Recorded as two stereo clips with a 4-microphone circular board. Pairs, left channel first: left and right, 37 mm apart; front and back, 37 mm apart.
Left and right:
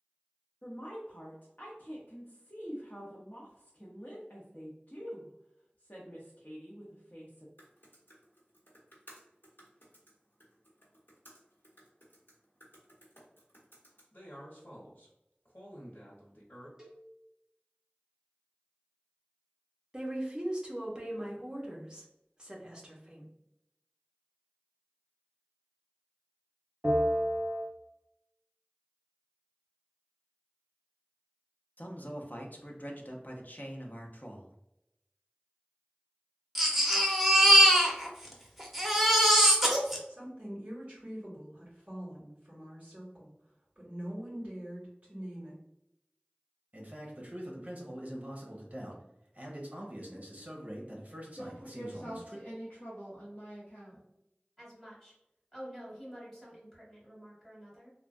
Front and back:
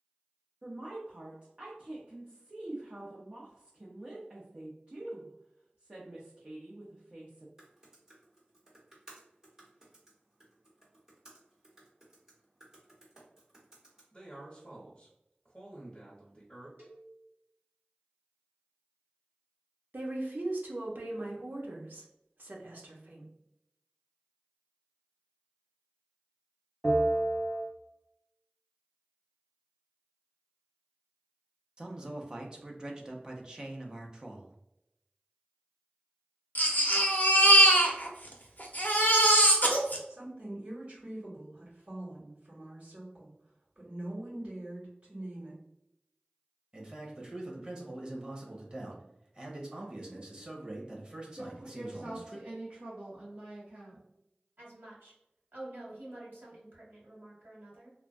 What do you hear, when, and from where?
0.6 s a woman speaking: 125° left, 0.6 m
7.6 s typing on a keyboard: 105° left, 1.0 m
14.1 s a man speaking: 70° left, 0.8 m
16.8 s a cowbell: 165° right, 0.8 m
19.9 s a woman speaking: 155° right, 0.7 m
26.8 s a bell: 80° right, 0.8 m
31.8 s a man speaking: 110° left, 0.5 m
36.5 s a baby crying: 5° right, 0.5 m
40.1 s a woman speaking: 145° right, 1.9 m
46.7 s a man speaking: 125° right, 0.8 m
51.4 s a woman speaking: 135° left, 0.9 m
54.6 s a woman speaking: 170° left, 1.9 m